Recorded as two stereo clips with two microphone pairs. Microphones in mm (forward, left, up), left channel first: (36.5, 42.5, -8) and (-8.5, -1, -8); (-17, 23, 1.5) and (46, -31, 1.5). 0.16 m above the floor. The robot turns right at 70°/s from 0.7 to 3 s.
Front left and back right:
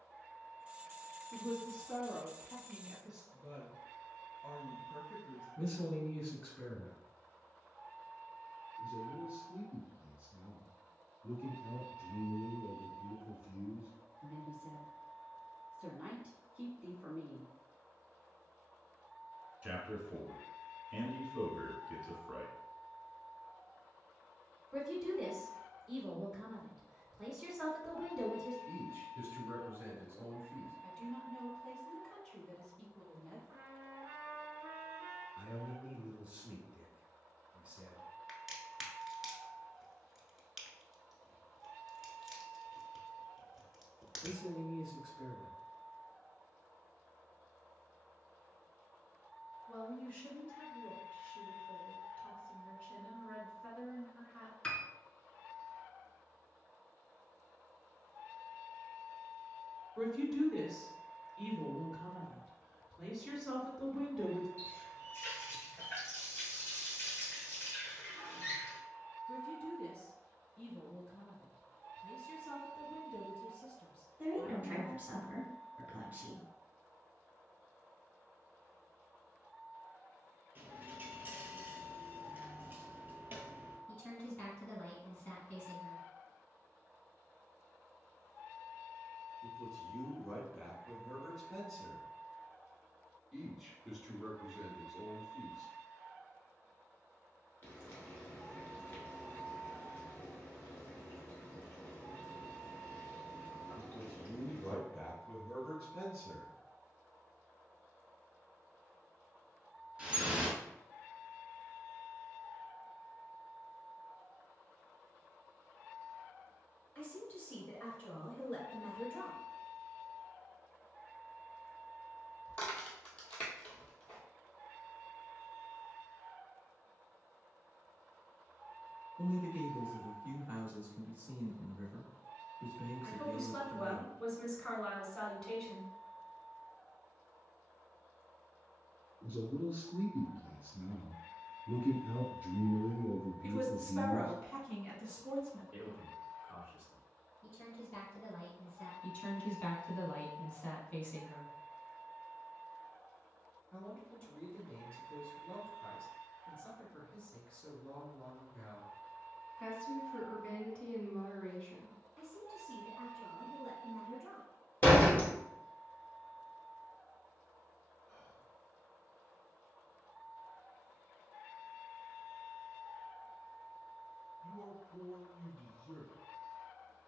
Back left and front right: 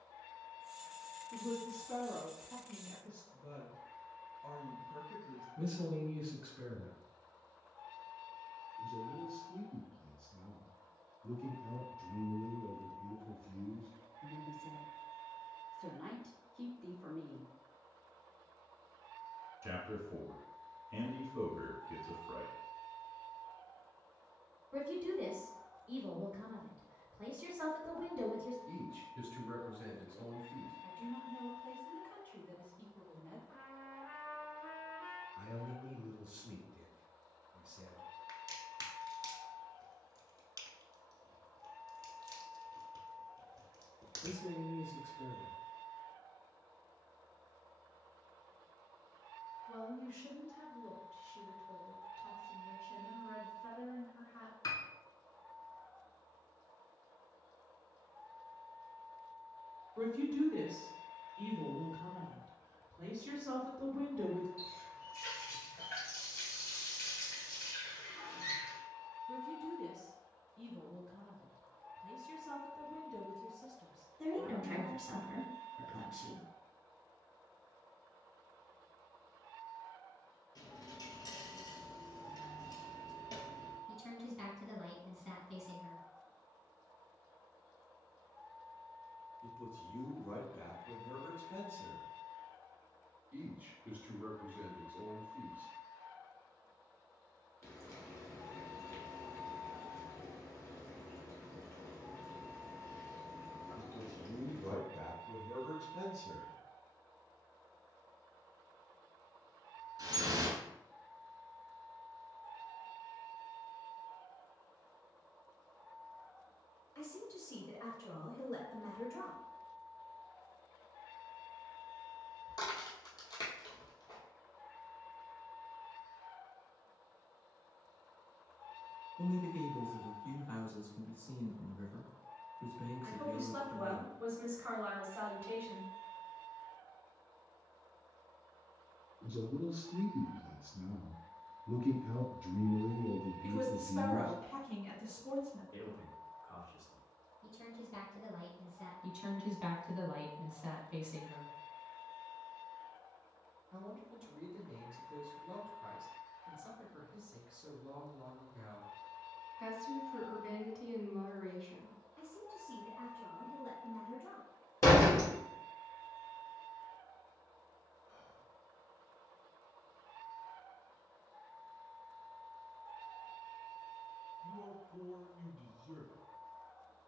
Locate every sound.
1.3 s a woman speaking: 45° left, 1.1 m; by 3.2 s 160° left, 1.1 m
3.3 s a woman speaking: 95° left, 1.9 m
5.6 s a man speaking: 15° left, 1.2 m
8.8 s a man speaking: 150° right, 1.3 m
14.2 s a woman speaking: 150° right, 1.1 m
19.6 s a man speaking: 70° right, 1.2 m
24.7 s a woman speaking: 60° right, 1.1 m
28.7 s a man speaking: 145° right, 1.6 m
30.8 s a woman speaking: 105° left, 1.1 m
33.5 s a trumpet: 150° right, 0.8 m
35.4 s a man speaking: 100° right, 1.1 m
38.3 s a crack: 45° right, 0.8 m
44.2 s a man speaking: 130° left, 1.7 m
49.7 s a woman speaking: 105° left, 1.9 m
54.6 s a piano: 115° left, 0.5 m
60.0 s a woman speaking: 40° right, 1.1 m
64.6 s a running tap: 95° left, 1.7 m
69.3 s a woman speaking: 60° left, 1.4 m
74.2 s a woman speaking: 120° right, 1.6 m
80.5 s a dropped coin: 170° left, 0.7 m
83.9 s a woman speaking: 50° left, 1.7 m
89.4 s a man speaking: 120° left, 1.2 m
93.3 s a man speaking: 50° right, 1.0 m
97.6 s frying: 95° left, 1.3 m
103.8 s a man speaking: 110° left, 1.8 m
110.0 s dripping: 60° right, 1.0 m
117.0 s a woman speaking: 105° left, 1.8 m
122.5 s a crack: 110° left, 1.1 m
129.2 s a man speaking: 170° right, 1.4 m
133.0 s a woman speaking: 20° right, 1.1 m
139.2 s a man speaking: 95° right, 1.5 m
143.4 s a woman speaking: 90° left, 1.5 m
145.7 s a man speaking: 155° left, 1.3 m
147.4 s a woman speaking: 100° left, 1.9 m
149.0 s a woman speaking: 20° left, 1.2 m
153.7 s a man speaking: 15° left, 1.6 m
159.6 s a woman speaking: 50° left, 1.1 m
162.2 s a woman speaking: 135° left, 1.1 m
164.8 s a door slam: 100° left, 1.5 m
168.1 s whispering: 105° left, 1.3 m
174.4 s a man speaking: 20° left, 1.1 m